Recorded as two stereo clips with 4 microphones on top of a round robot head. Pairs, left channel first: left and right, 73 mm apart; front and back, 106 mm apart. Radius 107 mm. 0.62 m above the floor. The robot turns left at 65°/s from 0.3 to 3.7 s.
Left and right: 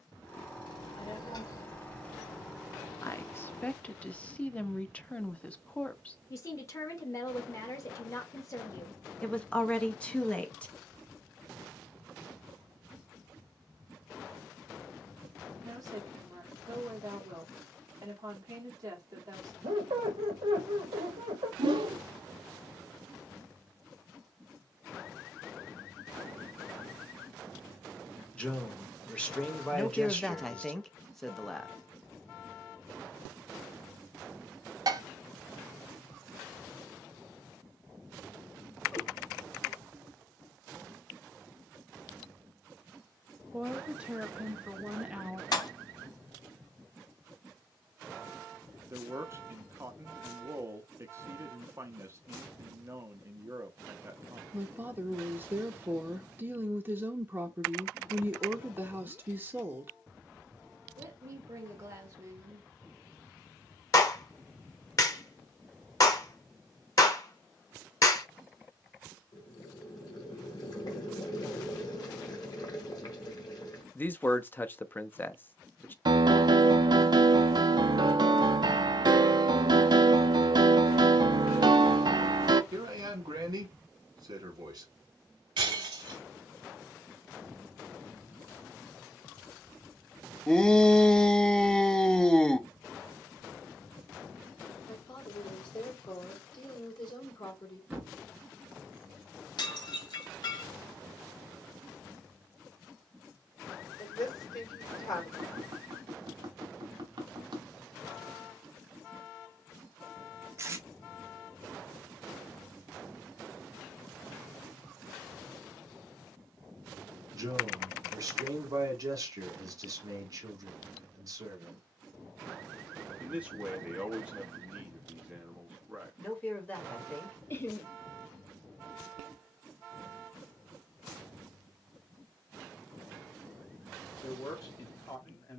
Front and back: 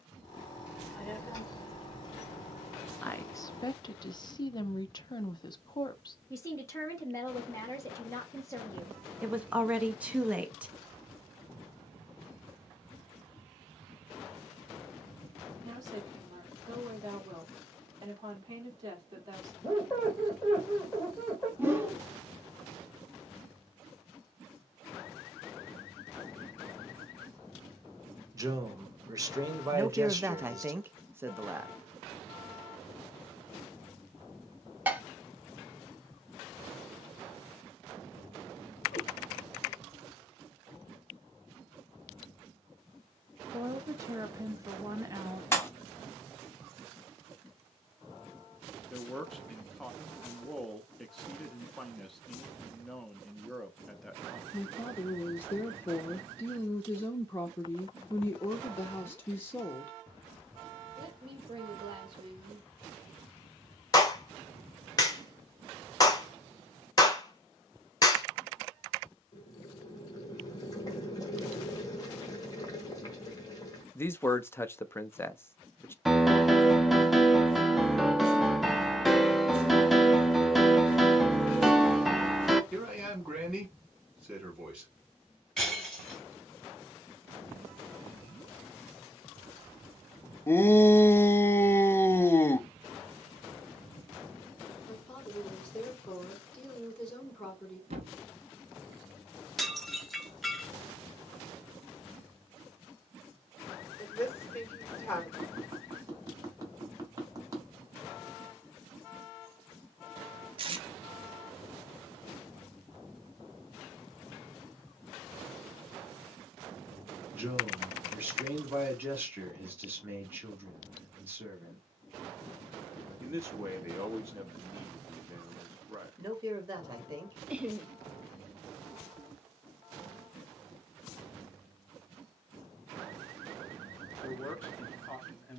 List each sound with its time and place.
0.7 s a child speaking: 105° left, 1.6 m; by 2.9 s 45° right, 1.6 m
3.0 s a woman speaking: 70° left, 0.7 m; by 6.2 s 25° left, 0.7 m
6.3 s a woman speaking: 55° left, 1.6 m
9.2 s a woman speaking: 125° left, 0.8 m
15.6 s a woman speaking: 125° right, 1.7 m
19.6 s a squeak: 90° right, 1.2 m
21.6 s a whoosh: 105° right, 0.6 m
28.3 s a man speaking: 155° left, 1.1 m
29.7 s a man speaking: 170° left, 0.5 m
34.9 s dishes clattering: 105° right, 0.8 m
38.9 s a cat meowing: 25° left, 1.0 m
43.5 s a woman speaking: 155° right, 0.8 m
45.5 s a pop: 65° left, 1.2 m
48.9 s a man speaking: 85° right, 0.7 m
54.5 s a woman speaking: 45° right, 0.8 m
61.0 s a woman speaking: 140° right, 1.5 m
63.9 s a clap: 55° left, 1.6 m
69.3 s boiling: 55° left, 1.5 m
74.0 s a man speaking: 50° left, 0.6 m
76.0 s a piano: 90° right, 0.5 m
82.7 s a man speaking: 100° right, 2.5 m
85.6 s breaking glass: 85° right, 0.8 m
90.5 s a shout: 20° left, 0.5 m
94.9 s a woman speaking: 80° left, 2.5 m
97.9 s a thud: 175° right, 0.6 m
99.6 s dishes clattering: 90° left, 1.0 m
104.0 s a woman speaking: 65° left, 2.5 m
105.4 s tapping: 120° right, 1.5 m
110.6 s tape being pulled: 145° right, 0.8 m
117.3 s a man speaking: 110° right, 1.2 m
123.2 s a man speaking: 145° right, 1.1 m
126.2 s a man speaking: 150° left, 1.3 m
127.5 s laughter: 110° left, 0.6 m
134.2 s a man speaking: 75° left, 1.8 m